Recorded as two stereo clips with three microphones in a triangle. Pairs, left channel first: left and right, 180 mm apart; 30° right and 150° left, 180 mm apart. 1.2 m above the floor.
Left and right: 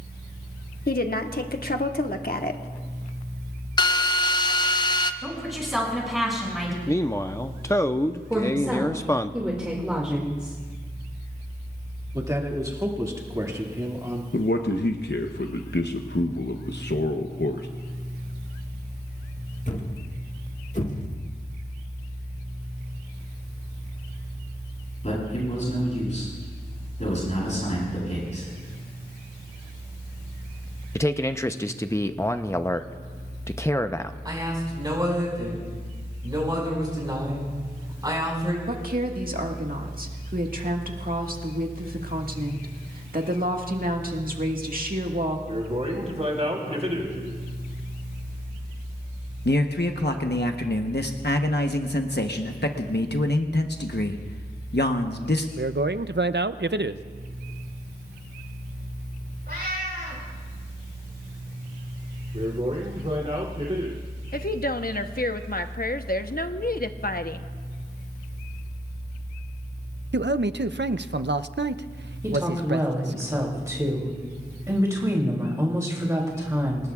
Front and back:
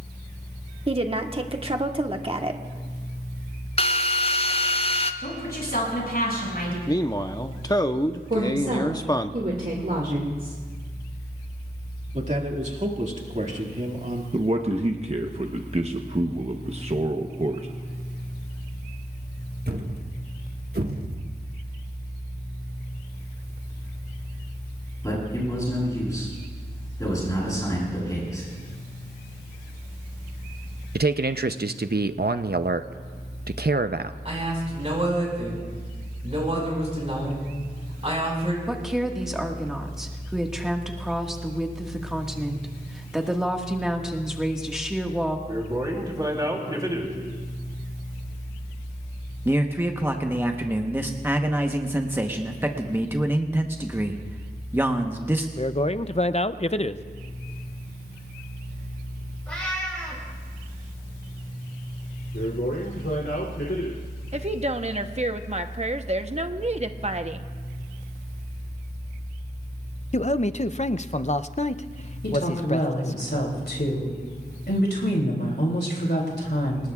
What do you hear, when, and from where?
0.9 s a woman speaking: 100° left, 1.1 m
3.8 s a drill: 25° left, 0.6 m
5.2 s a woman speaking: straight ahead, 6.5 m
6.9 s a man speaking: 25° left, 0.7 m
8.3 s a woman speaking: 175° right, 2 m
12.1 s a man speaking: 160° right, 2 m
14.3 s a man speaking: 100° left, 0.8 m
19.7 s a thud: 130° left, 1.5 m
25.0 s a man speaking: 40° left, 9 m
30.9 s a man speaking: 160° left, 0.6 m
34.2 s a man speaking: 155° right, 5 m
38.7 s a woman speaking: 120° right, 1.7 m
45.5 s a man speaking: 140° right, 3 m
49.5 s a man speaking: 75° left, 1.0 m
55.6 s a man speaking: 85° right, 0.5 m
59.5 s a cat meowing: 115° right, 6 m
62.3 s a man speaking: 35° right, 3 m
64.3 s a woman speaking: 105° left, 0.8 m
70.1 s a man speaking: 85° right, 0.5 m
72.2 s a woman speaking: 15° right, 3 m